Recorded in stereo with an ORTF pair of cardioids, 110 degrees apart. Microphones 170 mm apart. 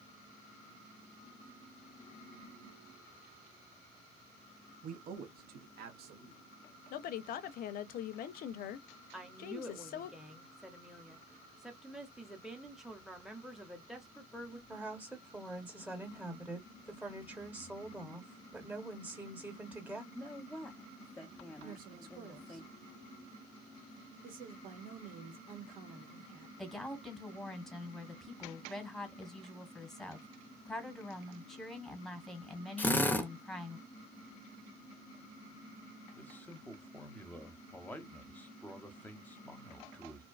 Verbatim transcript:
We owe it to the Absolute. Nobody thought of Hannah till you mentioned her. I knew James it was so... a gang, said Amelia. Septimus, these abandoned children are members of a desperate burglar. The house at Florence is uninhabited. The furniture is sold off, but no one seems even to get. No what? Said Hannah. Here's some squirrels. This is by no means uncommon in Hannah. They galloped into Warrenton, where the people, red hot as usual for the South, crowded around them, cheering and laughing, and many of them crying. This simple formula, politeness, brought a faint smile to his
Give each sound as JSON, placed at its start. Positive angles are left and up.
{"t": 4.8, "sound": "a man speaking", "azimuth_deg": -50, "distance_m": 0.5}
{"t": 6.9, "sound": "a woman speaking", "azimuth_deg": 65, "distance_m": 0.5}
{"t": 9.1, "sound": "a woman speaking", "azimuth_deg": 0, "distance_m": 0.8}
{"t": 14.7, "sound": "a woman speaking", "azimuth_deg": -5, "distance_m": 1.0}
{"t": 20.1, "sound": "a woman speaking", "azimuth_deg": 15, "distance_m": 0.8}
{"t": 21.6, "sound": "a woman speaking", "azimuth_deg": -65, "distance_m": 1.2}
{"t": 26.6, "sound": "a woman speaking", "azimuth_deg": 0, "distance_m": 1.2}
{"t": 32.8, "sound": "a drill", "azimuth_deg": 10, "distance_m": 0.6}
{"t": 36.2, "sound": "a man speaking", "azimuth_deg": 10, "distance_m": 0.9}